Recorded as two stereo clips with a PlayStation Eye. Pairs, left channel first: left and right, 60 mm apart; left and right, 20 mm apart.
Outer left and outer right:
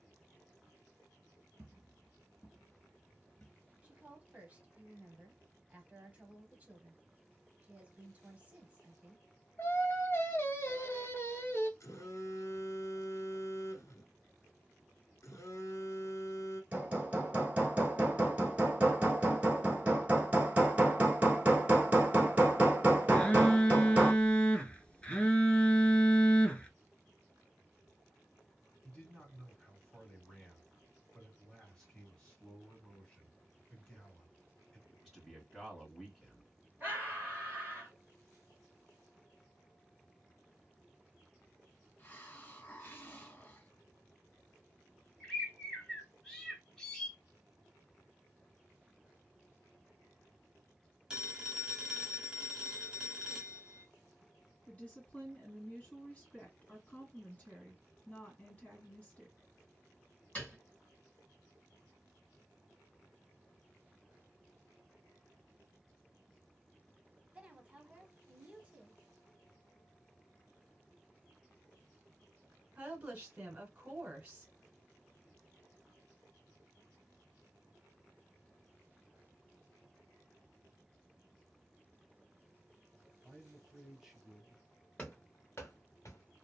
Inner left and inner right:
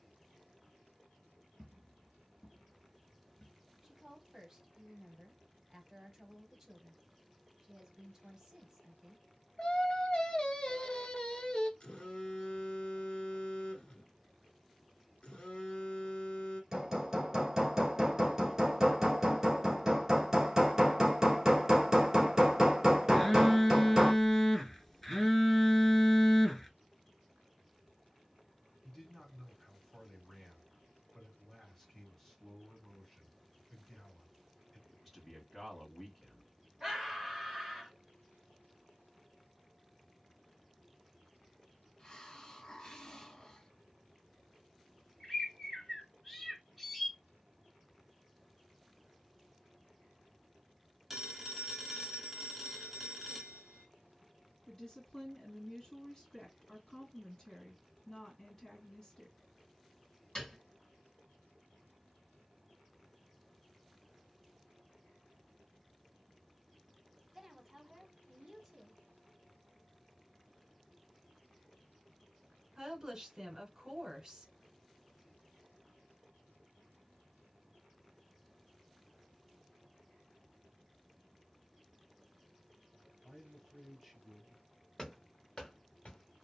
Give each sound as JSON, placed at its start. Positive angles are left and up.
{"t": 1.6, "sound": "footsteps", "side_deg": -40, "distance_m": 1.1}
{"t": 3.8, "sound": "a woman speaking", "side_deg": -25, "distance_m": 1.0}
{"t": 9.6, "sound": "singing", "side_deg": 45, "distance_m": 0.7}
{"t": 11.8, "sound": "a phone buzzing", "side_deg": 60, "distance_m": 0.8}
{"t": 16.7, "sound": "hammering", "side_deg": -25, "distance_m": 1.2}
{"t": 23.1, "sound": "a phone buzzing", "side_deg": 20, "distance_m": 0.7}
{"t": 28.8, "sound": "a man speaking", "side_deg": 15, "distance_m": 1.6}
{"t": 34.9, "sound": "a man speaking", "side_deg": 0, "distance_m": 1.7}
{"t": 36.8, "sound": "a scream", "side_deg": -35, "distance_m": 2.0}
{"t": 42.0, "sound": "a hiss", "side_deg": 30, "distance_m": 0.8}
{"t": 45.2, "sound": "a bird", "side_deg": 10, "distance_m": 0.9}
{"t": 51.1, "sound": "a phone ringing", "side_deg": -15, "distance_m": 0.7}
{"t": 54.7, "sound": "a woman speaking", "side_deg": 20, "distance_m": 1.8}
{"t": 60.4, "sound": "a piano", "side_deg": 25, "distance_m": 1.7}
{"t": 67.3, "sound": "a woman speaking", "side_deg": -20, "distance_m": 1.1}
{"t": 72.8, "sound": "a woman speaking", "side_deg": -20, "distance_m": 0.9}
{"t": 83.2, "sound": "a man speaking", "side_deg": -5, "distance_m": 0.9}
{"t": 85.0, "sound": "running footsteps", "side_deg": 25, "distance_m": 1.0}